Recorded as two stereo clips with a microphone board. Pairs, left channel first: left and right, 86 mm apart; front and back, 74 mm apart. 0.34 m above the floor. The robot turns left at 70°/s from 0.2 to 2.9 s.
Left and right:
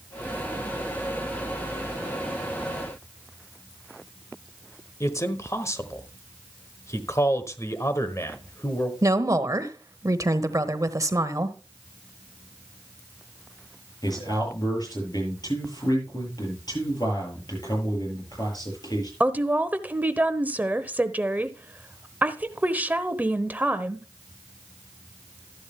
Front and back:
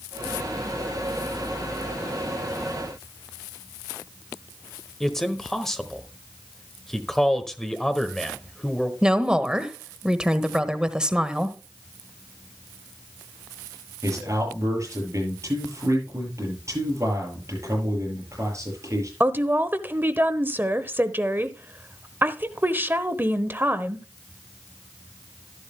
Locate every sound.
5.0 s a man speaking: 80° left, 1.2 m
9.0 s a woman speaking: 105° right, 1.1 m
14.0 s a man speaking: 130° left, 8.5 m
19.2 s a woman speaking: 145° right, 1.0 m